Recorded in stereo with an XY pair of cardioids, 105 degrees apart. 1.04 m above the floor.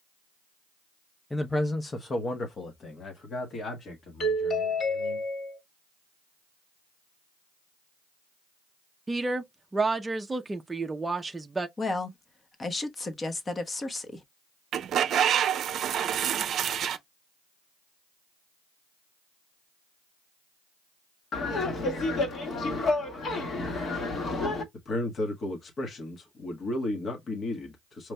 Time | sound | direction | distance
1.3 | a man speaking | 5° left | 0.6 m
4.2 | a doorbell | 50° left | 2.5 m
9.1 | a woman speaking | 15° right | 0.5 m
11.8 | a woman speaking | 25° left | 1.0 m
14.7 | a bird | 60° right | 0.6 m
21.3 | laughter | 50° left | 1.7 m
24.7 | a man speaking | 50° left | 1.3 m